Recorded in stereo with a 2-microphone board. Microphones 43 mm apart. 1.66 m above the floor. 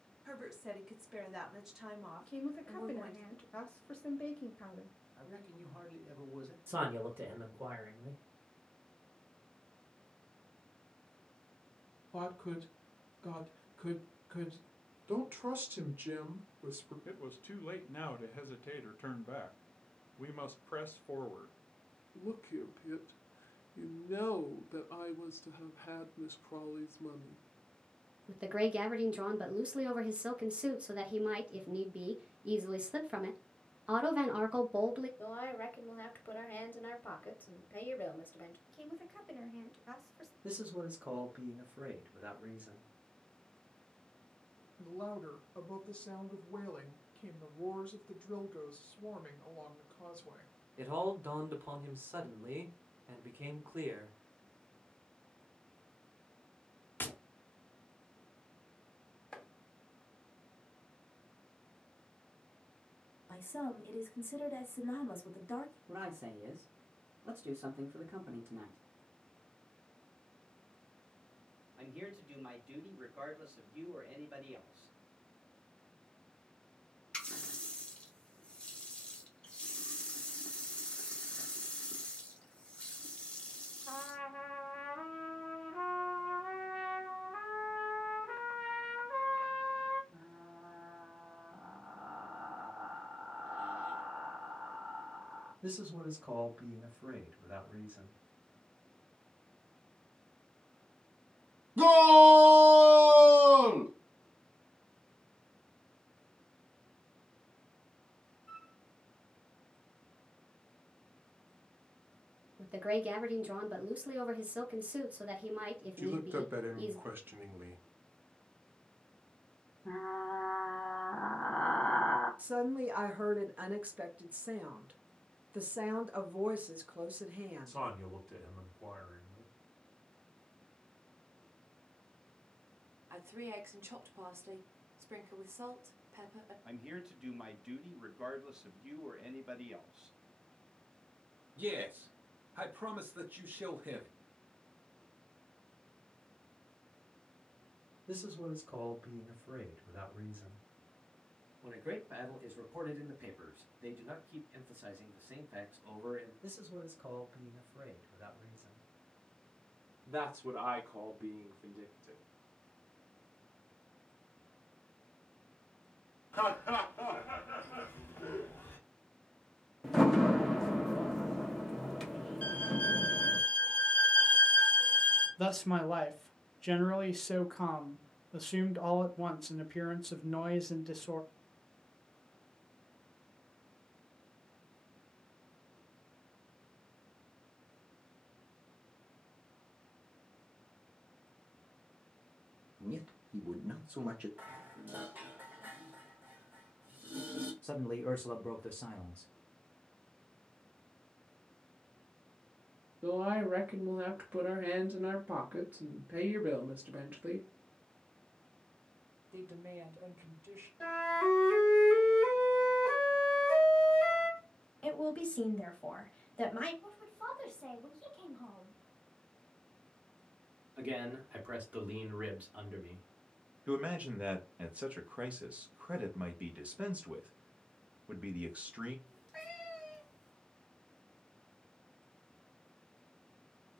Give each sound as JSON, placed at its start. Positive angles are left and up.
{"t": 0.2, "sound": "a woman speaking", "side_deg": -10, "distance_m": 1.2}
{"t": 2.2, "sound": "a woman speaking", "side_deg": 30, "distance_m": 0.6}
{"t": 5.2, "sound": "a man speaking", "side_deg": 15, "distance_m": 1.3}
{"t": 6.7, "sound": "a man speaking", "side_deg": -65, "distance_m": 1.0}
{"t": 12.1, "sound": "a woman speaking", "side_deg": 10, "distance_m": 1.5}
{"t": 15.1, "sound": "a woman speaking", "side_deg": -55, "distance_m": 0.9}
{"t": 17.1, "sound": "a man speaking", "side_deg": 55, "distance_m": 0.6}
{"t": 22.1, "sound": "a woman speaking", "side_deg": 80, "distance_m": 0.5}
{"t": 28.3, "sound": "a woman speaking", "side_deg": -30, "distance_m": 0.8}
{"t": 35.2, "sound": "a woman speaking", "side_deg": 55, "distance_m": 0.7}
{"t": 38.7, "sound": "a woman speaking", "side_deg": 0, "distance_m": 0.7}
{"t": 40.4, "sound": "a man speaking", "side_deg": -30, "distance_m": 0.8}
{"t": 44.8, "sound": "a woman speaking", "side_deg": 25, "distance_m": 1.0}
{"t": 50.8, "sound": "a man speaking", "side_deg": -60, "distance_m": 0.9}
{"t": 57.0, "sound": "tapping", "side_deg": 55, "distance_m": 0.7}
{"t": 59.3, "sound": "chopping", "side_deg": 20, "distance_m": 0.6}
{"t": 63.3, "sound": "a woman speaking", "side_deg": 65, "distance_m": 0.8}
{"t": 65.9, "sound": "a man speaking", "side_deg": -80, "distance_m": 0.8}
{"t": 71.8, "sound": "a man speaking", "side_deg": -20, "distance_m": 1.2}
{"t": 77.1, "sound": "a running tap", "side_deg": 25, "distance_m": 0.8}
{"t": 83.9, "sound": "a trumpet", "side_deg": 10, "distance_m": 0.8}
{"t": 90.1, "sound": "frying", "side_deg": -40, "distance_m": 1.7}
{"t": 95.6, "sound": "a man speaking", "side_deg": -40, "distance_m": 1.7}
{"t": 101.8, "sound": "a shout", "side_deg": -45, "distance_m": 1.8}
{"t": 108.5, "sound": "a flute", "side_deg": 5, "distance_m": 0.8}
{"t": 112.6, "sound": "a woman speaking", "side_deg": -40, "distance_m": 1.1}
{"t": 116.0, "sound": "a man speaking", "side_deg": -60, "distance_m": 0.8}
{"t": 119.8, "sound": "frying", "side_deg": 20, "distance_m": 0.9}
{"t": 122.4, "sound": "a woman speaking", "side_deg": -40, "distance_m": 0.7}
{"t": 127.7, "sound": "a man speaking", "side_deg": 10, "distance_m": 1.2}
{"t": 133.1, "sound": "a woman speaking", "side_deg": -85, "distance_m": 0.8}
{"t": 136.7, "sound": "a man speaking", "side_deg": -15, "distance_m": 0.7}
{"t": 141.6, "sound": "a man speaking", "side_deg": -50, "distance_m": 0.7}
{"t": 148.1, "sound": "a man speaking", "side_deg": -40, "distance_m": 1.6}
{"t": 151.6, "sound": "a man speaking", "side_deg": -55, "distance_m": 1.5}
{"t": 156.4, "sound": "a man speaking", "side_deg": -55, "distance_m": 1.0}
{"t": 160.1, "sound": "a man speaking", "side_deg": -60, "distance_m": 0.7}
{"t": 166.3, "sound": "laughter", "side_deg": 60, "distance_m": 0.8}
{"t": 169.8, "sound": "a door slam", "side_deg": 5, "distance_m": 0.7}
{"t": 172.4, "sound": "a violin", "side_deg": 35, "distance_m": 0.5}
{"t": 175.4, "sound": "a man speaking", "side_deg": 10, "distance_m": 0.5}
{"t": 192.8, "sound": "a man speaking", "side_deg": -35, "distance_m": 0.7}
{"t": 194.4, "sound": "dishes clattering", "side_deg": -45, "distance_m": 1.1}
{"t": 197.6, "sound": "a man speaking", "side_deg": 30, "distance_m": 0.7}
{"t": 203.0, "sound": "a woman speaking", "side_deg": -40, "distance_m": 0.7}
{"t": 209.3, "sound": "a woman speaking", "side_deg": -85, "distance_m": 0.9}
{"t": 210.8, "sound": "a flute", "side_deg": 15, "distance_m": 1.6}
{"t": 214.8, "sound": "a woman speaking", "side_deg": 25, "distance_m": 1.0}
{"t": 216.8, "sound": "a woman speaking", "side_deg": 15, "distance_m": 1.3}
{"t": 220.8, "sound": "a man speaking", "side_deg": -35, "distance_m": 1.3}
{"t": 223.7, "sound": "a man speaking", "side_deg": -35, "distance_m": 0.8}
{"t": 229.1, "sound": "a cat meowing", "side_deg": 5, "distance_m": 2.0}